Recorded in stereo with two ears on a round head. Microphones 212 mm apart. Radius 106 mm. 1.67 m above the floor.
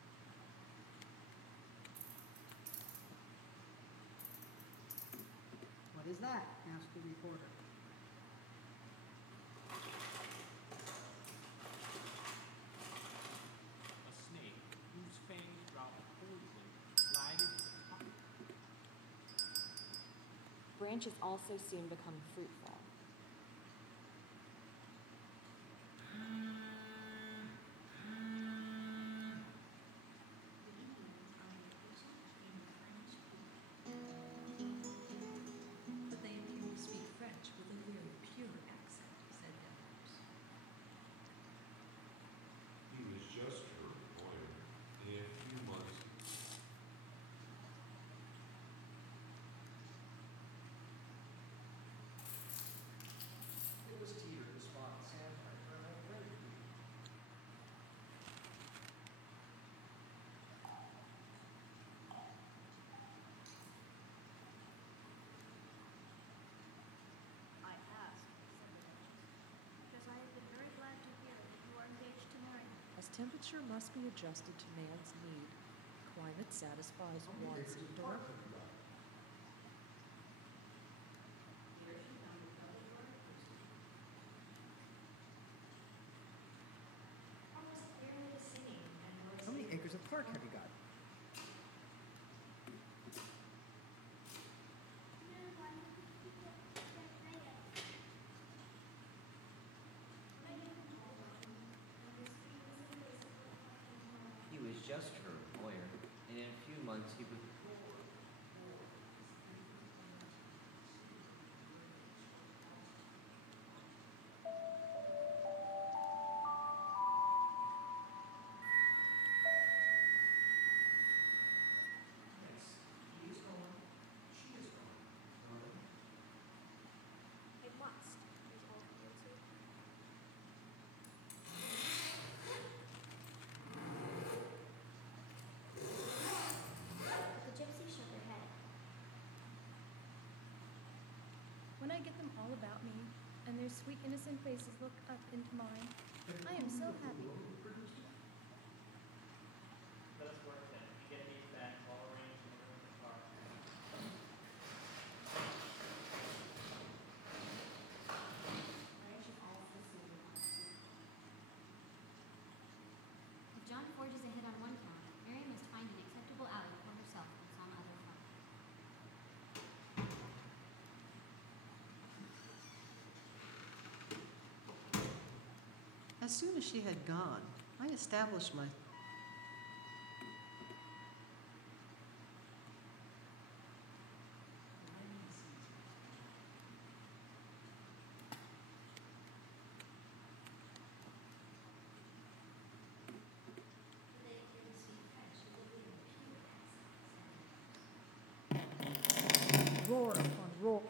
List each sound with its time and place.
1.9 s keys jangling: 60° right (ahead or behind), 3 m; by 3.1 s 65° right (ahead or behind), 3 m
4.2 s keys jangling: 15° left (ahead or behind), 1.2 m
5.9 s a man speaking: 40° left (ahead or behind), 1.2 m
9.3 s a drawer: 5° left (ahead or behind), 3 m
14.0 s a man speaking: 55° left (ahead or behind), 1.8 m
17.0 s a doorbell: 50° right (ahead or behind), 0.5 m
20.8 s a woman speaking: 20° left (ahead or behind), 0.7 m
26.0 s a phone buzzing: 55° right (ahead or behind), 8 m
30.6 s a woman speaking: 65° right (ahead or behind), 2 m
33.9 s a guitar: 25° right (ahead or behind), 1.0 m
36.1 s a woman speaking: 45° right (ahead or behind), 1.9 m
42.9 s a man speaking: 80° right, 5.5 m
46.2 s tearing paper: 20° left (ahead or behind), 1.0 m
52.2 s keys jangling: 70° left (ahead or behind), 2.5 m
53.9 s a man speaking: 15° right (ahead or behind), 4 m
60.6 s a running tap: 70° right (ahead or behind), 8 m
67.6 s a woman speaking: 65° right (ahead or behind), 1.6 m
73.0 s a woman speaking: 55° right (ahead or behind), 0.6 m
77.3 s a man speaking: 15° left (ahead or behind), 4.5 m
81.7 s a woman speaking: 55° right (ahead or behind), 6 m
87.5 s a woman speaking: 55° right (ahead or behind), 6.5 m
89.5 s a man speaking: 35° left (ahead or behind), 0.6 m
91.3 s chopping: 75° left (ahead or behind), 3.5 m
95.1 s a child speaking: centre (ahead or behind), 3 m
100.3 s a woman speaking: 50° left (ahead or behind), 6.5 m
104.5 s a man speaking: 5° left (ahead or behind), 2.5 m
107.5 s a woman speaking: 60° right (ahead or behind), 7.5 m
114.5 s an alarm: 70° left (ahead or behind), 3.5 m
118.6 s a flute: 75° right (ahead or behind), 2.0 m
122.3 s a man speaking: 40° right (ahead or behind), 8 m
127.6 s a woman speaking: 35° left (ahead or behind), 1.0 m
131.0 s a zipper: 75° left (ahead or behind), 4 m
137.4 s a woman speaking: 40° left (ahead or behind), 3.5 m
141.8 s a woman speaking: 40° right (ahead or behind), 0.8 m
146.3 s a man speaking: 45° left (ahead or behind), 4 m
150.2 s a man speaking: 50° left (ahead or behind), 4 m
153.3 s a zipper: 20° right (ahead or behind), 6 m
158.9 s a woman speaking: 50° right (ahead or behind), 9 m
160.3 s a bicycle bell: 10° right (ahead or behind), 4.5 m
163.6 s a woman speaking: 70° left (ahead or behind), 1.9 m
169.6 s a rattle: 70° left (ahead or behind), 1.3 m
176.2 s a woman speaking: 70° right (ahead or behind), 0.9 m
178.8 s a trumpet: 65° left (ahead or behind), 2.5 m
184.8 s a woman speaking: 75° left (ahead or behind), 3.5 m
188.2 s a splash: 25° left (ahead or behind), 1.1 m
194.1 s a woman speaking: 50° right (ahead or behind), 7 m
198.5 s dripping: 35° left (ahead or behind), 0.9 m
199.8 s a woman speaking: 5° left (ahead or behind), 0.6 m